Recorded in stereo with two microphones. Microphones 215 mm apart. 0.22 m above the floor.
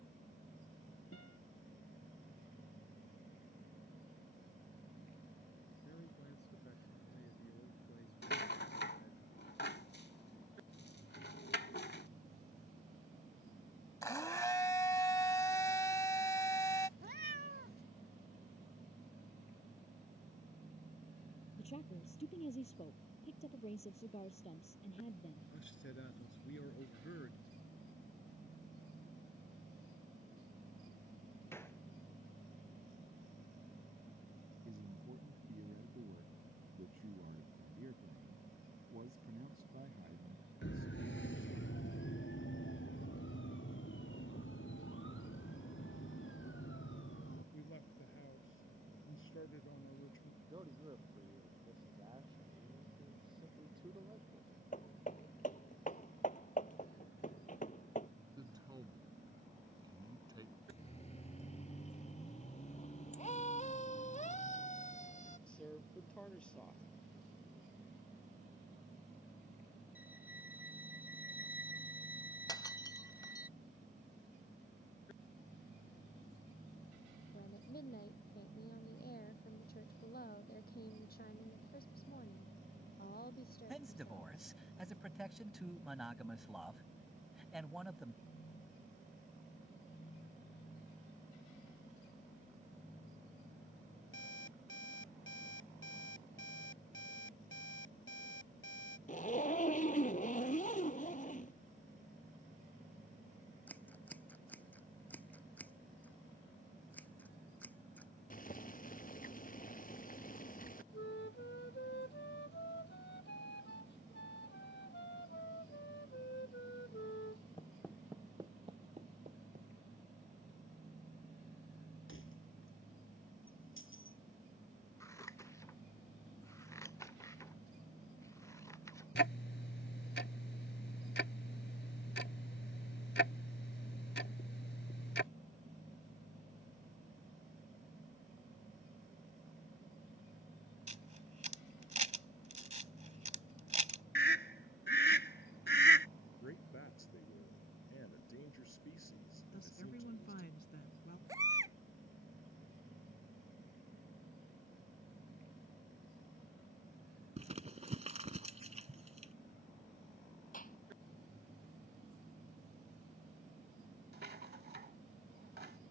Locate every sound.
1.1 s a guitar: 85° left
5.8 s a man speaking: 55° left (ahead or behind)
8.2 s a rattle: 50° left (ahead or behind)
14.0 s a blender: 15° left (ahead or behind)
17.0 s a cat meowing: 50° right (ahead or behind)
21.6 s a woman speaking: 30° left (ahead or behind)
25.5 s a man speaking: 65° left (ahead or behind)
31.5 s a gunshot: 10° left (ahead or behind)
34.6 s a man speaking: 45° right (ahead or behind)
40.6 s a siren: 60° left (ahead or behind); by 47.4 s 65° left (ahead or behind)
47.5 s a man speaking: 70° left (ahead or behind)
50.4 s a man speaking: 20° right (ahead or behind)
54.7 s hammering: 35° left (ahead or behind)
58.4 s a man speaking: 20° right (ahead or behind)
60.7 s a siren: 30° left (ahead or behind); by 65.4 s 35° left (ahead or behind)
65.5 s a woman speaking: 5° left (ahead or behind)
70.0 s a violin: 40° left (ahead or behind)
72.5 s breaking glass: 15° left (ahead or behind)
77.3 s a woman speaking: 45° left (ahead or behind)
83.7 s a man speaking: centre (ahead or behind)
88.2 s a phone buzzing: 45° left (ahead or behind)
94.1 s an alarm clock: 70° left (ahead or behind)
99.1 s a zipper: 35° left (ahead or behind)
103.7 s scissors: 10° left (ahead or behind)
108.3 s boiling: 40° left (ahead or behind)
110.9 s a flute: 55° left (ahead or behind)
117.6 s footsteps: 25° left (ahead or behind); by 119.7 s 40° right (ahead or behind)
122.1 s keys jangling: 70° left (ahead or behind)
125.0 s scissors: 15° left (ahead or behind)
129.2 s ticking: 55° left (ahead or behind)
140.9 s a camera shutter: 35° right (ahead or behind)
144.2 s a scream: 50° left (ahead or behind)
146.4 s a man speaking: 75° left (ahead or behind)
149.5 s a woman speaking: 50° left (ahead or behind)
151.3 s a baby crying: 15° right (ahead or behind)
157.4 s crumpling: 30° right (ahead or behind)
160.5 s a gunshot: 40° left (ahead or behind)
164.1 s a rattle: 50° right (ahead or behind)